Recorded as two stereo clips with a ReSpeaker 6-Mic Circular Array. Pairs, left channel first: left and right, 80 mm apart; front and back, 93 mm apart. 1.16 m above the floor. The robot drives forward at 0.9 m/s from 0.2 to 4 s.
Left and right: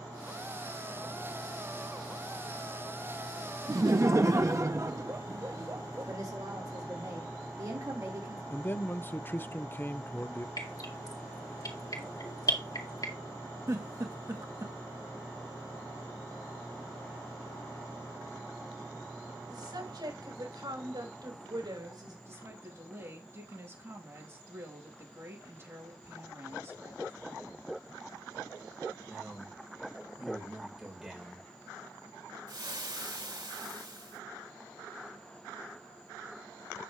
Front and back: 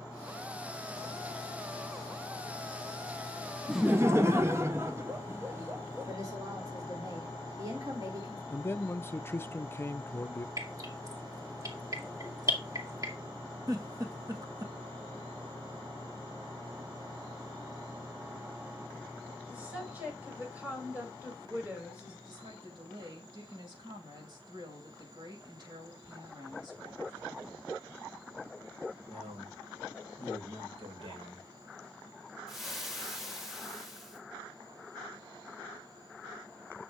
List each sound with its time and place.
3.7 s laughter: 85° right, 0.5 m; by 6.1 s 125° right, 0.6 m
6.1 s a woman speaking: 130° right, 3 m
8.5 s a man speaking: 45° left, 0.7 m
10.6 s dripping: 130° left, 2 m
13.7 s a giggle: 130° right, 1.6 m
19.5 s a woman speaking: 105° right, 5.5 m
22.2 s a woman speaking: 140° right, 5.5 m
29.1 s a man speaking: 175° right, 4.5 m
32.5 s frying: 90° right, 2.5 m